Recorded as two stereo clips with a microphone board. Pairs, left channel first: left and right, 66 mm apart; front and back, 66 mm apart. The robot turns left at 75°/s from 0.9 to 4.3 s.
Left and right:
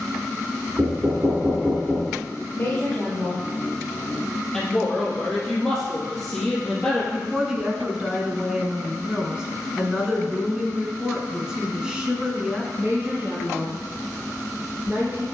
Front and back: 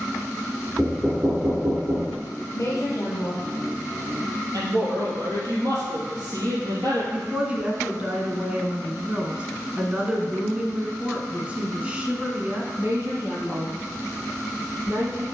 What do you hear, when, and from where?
0.8 s knocking: 105° right, 1.8 m; by 2.2 s 160° left, 1.8 m
2.5 s a woman speaking: 45° left, 3 m; by 4.4 s 85° right, 3 m
4.5 s a woman speaking: 170° left, 3 m
7.1 s a woman speaking: 150° right, 1.2 m
12.8 s a woman speaking: 145° right, 2.5 m